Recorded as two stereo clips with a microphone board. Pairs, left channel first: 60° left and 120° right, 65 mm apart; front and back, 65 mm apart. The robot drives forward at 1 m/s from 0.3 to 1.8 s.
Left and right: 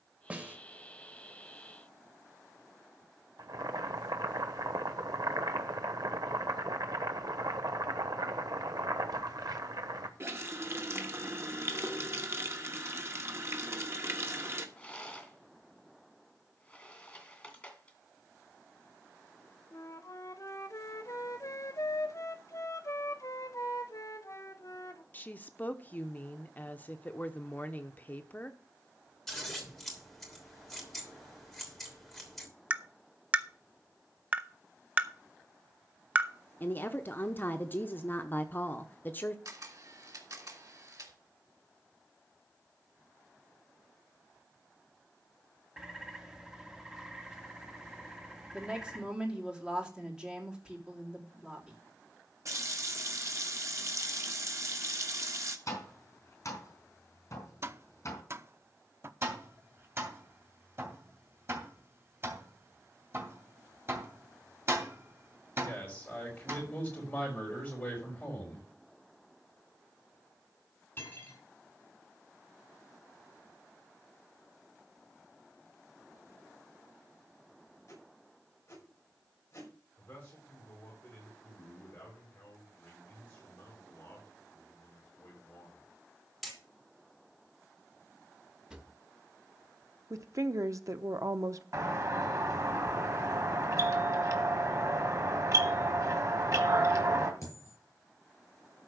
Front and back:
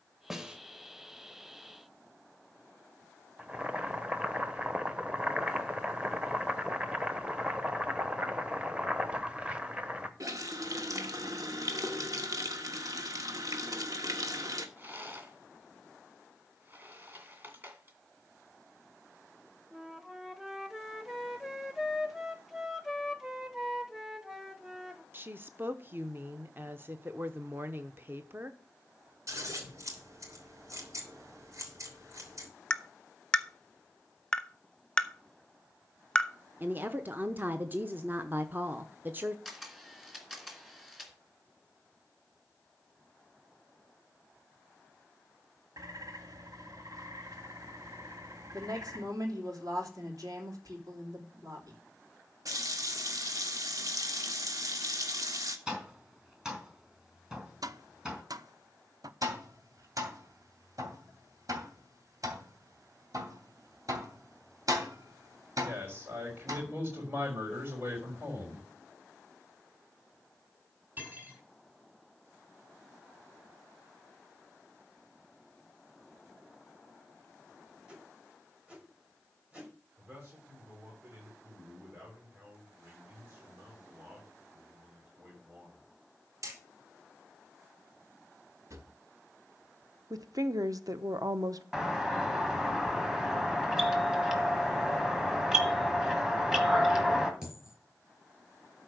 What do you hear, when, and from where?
0.3 s a snare drum: 105° right, 1.2 m; by 0.6 s 130° right, 1.2 m
3.4 s boiling: 110° right, 0.9 m
10.2 s a running tap: 165° right, 1.2 m
14.8 s a rattle: 130° left, 2 m
19.7 s a flute: 95° left, 0.9 m
25.1 s a woman speaking: 125° left, 0.9 m
29.3 s scissors: 145° left, 3 m
32.7 s tapping: 70° right, 0.6 m
36.6 s a woman speaking: 120° left, 0.8 m
39.5 s a camera shutter: 95° right, 2.0 m
45.8 s a bird: 160° left, 1.6 m
48.5 s a woman speaking: 165° left, 3 m
52.5 s a running tap: 155° right, 1.3 m
55.7 s tapping: 100° left, 4 m
57.6 s tapping: 170° right, 0.6 m
59.2 s tapping: 165° right, 2.5 m
65.6 s a man speaking: 120° left, 5 m
71.0 s cutlery clinking: 120° left, 6.5 m
77.9 s a whoosh: 105° left, 5.5 m
80.0 s a man speaking: 105° left, 5.5 m
86.4 s hammering: 145° left, 4 m
88.7 s a drawer: 165° left, 1.7 m
90.1 s a woman speaking: 155° right, 0.8 m
91.7 s a doorbell: 100° right, 1.5 m
97.4 s a dropped coin: 100° left, 4.5 m